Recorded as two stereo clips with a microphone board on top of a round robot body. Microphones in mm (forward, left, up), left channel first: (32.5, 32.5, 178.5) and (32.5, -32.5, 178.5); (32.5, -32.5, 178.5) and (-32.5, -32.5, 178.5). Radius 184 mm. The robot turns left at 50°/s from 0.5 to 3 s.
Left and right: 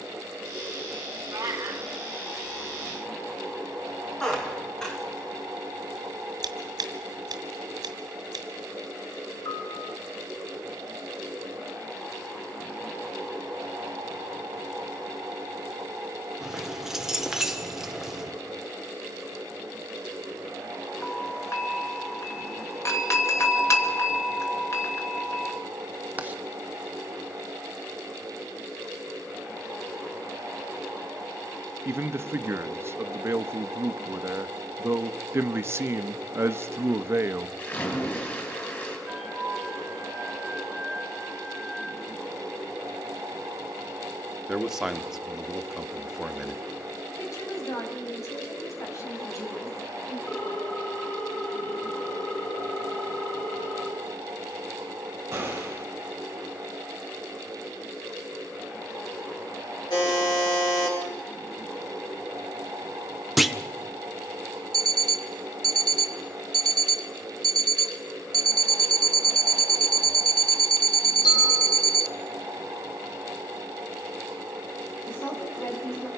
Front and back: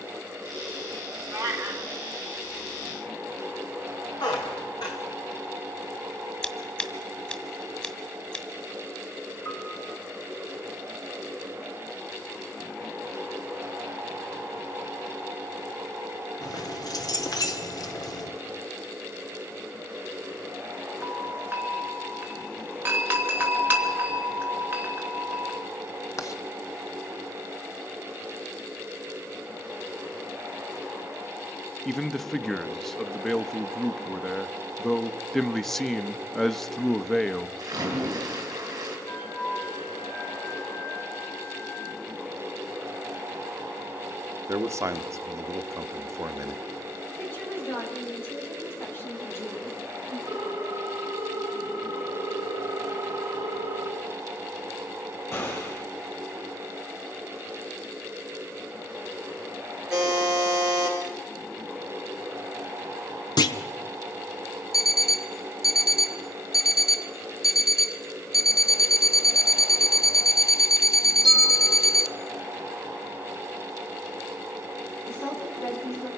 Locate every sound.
1.3 s a cat meowing: 130° right, 1.7 m; by 1.9 s 160° right, 1.7 m
4.2 s a squeak: 5° left, 2.5 m
6.4 s scissors: 70° right, 1.9 m
9.4 s a piano: 60° left, 3 m
16.4 s keys jangling: 5° right, 1.7 m
21.0 s a doorbell: 125° left, 3 m
26.2 s writing: 30° right, 1.5 m
31.9 s a man speaking: 85° right, 1.0 m
37.6 s a splash: 150° left, 4.5 m
39.1 s a flute: 10° left, 4.5 m
44.5 s a man speaking: 170° right, 1.3 m
47.1 s a woman speaking: 55° left, 5.5 m
50.3 s a ringtone: 140° left, 5 m
55.3 s a gunshot: 40° right, 6.5 m
59.9 s a buzzer: 100° left, 7.5 m
63.4 s a clunk: straight ahead, 0.9 m
64.7 s an alarm clock: 95° right, 0.8 m
71.2 s a bell: 90° left, 9.5 m
75.1 s a woman speaking: 35° left, 5.5 m